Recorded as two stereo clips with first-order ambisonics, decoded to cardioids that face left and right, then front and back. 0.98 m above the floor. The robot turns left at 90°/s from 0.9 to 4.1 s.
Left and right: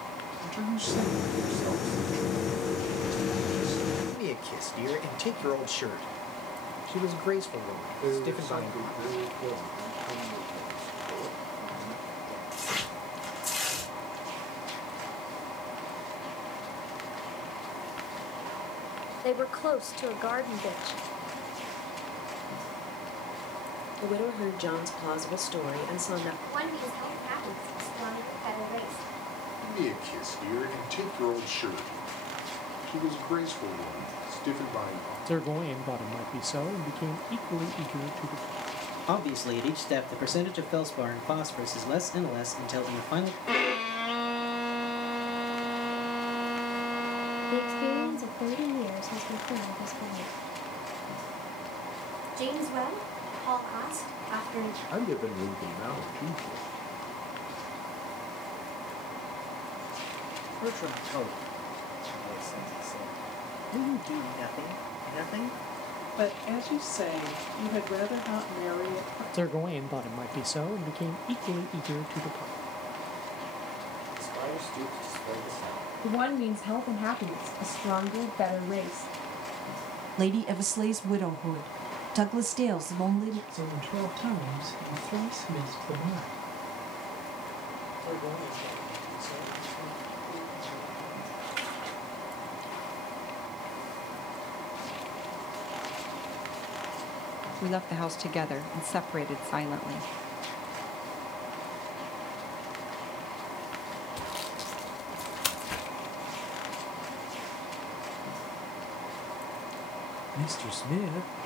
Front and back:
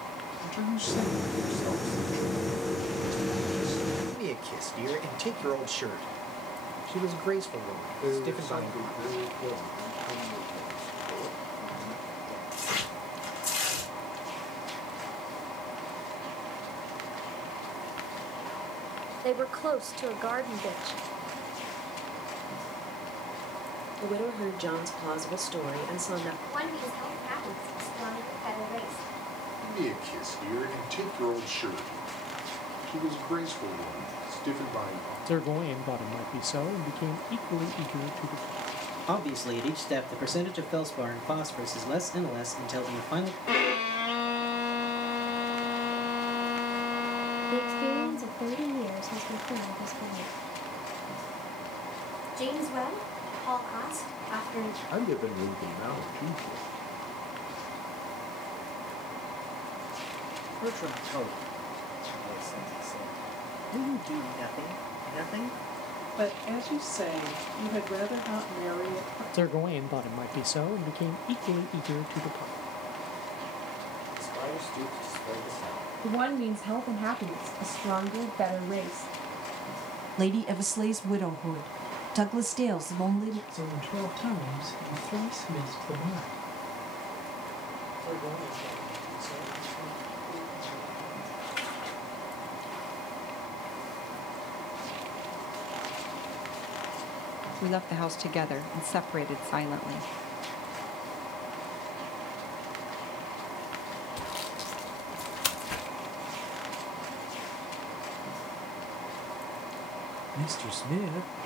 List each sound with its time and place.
0.4 s a man speaking: 25° right, 2.5 m; by 3.9 s 65° left, 2.5 m
4.1 s a man speaking: 115° left, 0.9 m; by 9.0 s 110° left, 0.9 m
8.0 s a man speaking: 55° right, 1.4 m
12.5 s tearing paper: 15° left, 2.5 m
19.2 s a woman speaking: 125° left, 0.6 m
24.0 s a woman speaking: 95° left, 1.4 m
26.4 s a woman speaking: 70° right, 3 m
29.6 s a man speaking: 75° left, 2.5 m
35.3 s a man speaking: 10° left, 0.6 m
39.1 s a man speaking: 75° left, 1.2 m
43.5 s a violin: 20° left, 1.3 m
47.5 s a woman speaking: 60° left, 1.2 m
52.4 s a woman speaking: 70° right, 4 m
54.9 s a man speaking: 25° left, 0.8 m
60.6 s a man speaking: 60° left, 1.6 m
66.2 s a woman speaking: 75° left, 1.8 m
69.3 s a man speaking: 5° left, 0.6 m
74.2 s a man speaking: 65° right, 3 m
76.0 s a woman speaking: 120° left, 1.3 m
80.2 s a woman speaking: 115° right, 0.9 m
83.5 s a woman speaking: 75° right, 1.2 m
88.0 s a man speaking: 95° left, 3 m
91.4 s a splash: 45° right, 5 m
97.6 s a woman speaking: 25° left, 0.6 m
104.2 s sawing: 35° left, 0.9 m
110.3 s a man speaking: 130° left, 0.6 m